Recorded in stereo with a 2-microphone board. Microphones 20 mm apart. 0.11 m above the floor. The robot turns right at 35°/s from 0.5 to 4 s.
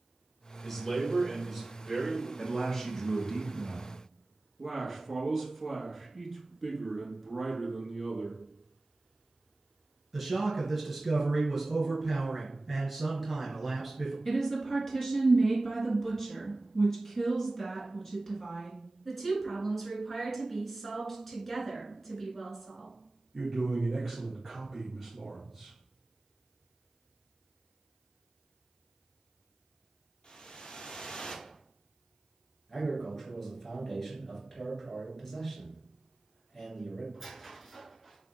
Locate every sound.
0.6 s a man speaking: 170° left, 1.3 m; by 2.3 s 135° right, 1.3 m
2.4 s a man speaking: 10° left (ahead or behind), 1.3 m; by 3.9 s 20° left (ahead or behind), 1.3 m
4.6 s a man speaking: 5° right (ahead or behind), 1.1 m
10.1 s a man speaking: 10° right (ahead or behind), 1.5 m
14.2 s a woman speaking: 20° left (ahead or behind), 1.5 m
19.1 s a woman speaking: 10° left (ahead or behind), 1.1 m
23.3 s a man speaking: 5° right (ahead or behind), 1.7 m
30.2 s a whoosh: 55° left (ahead or behind), 0.9 m
32.7 s a man speaking: 10° left (ahead or behind), 1.7 m
37.1 s a squeak: centre (ahead or behind), 1.1 m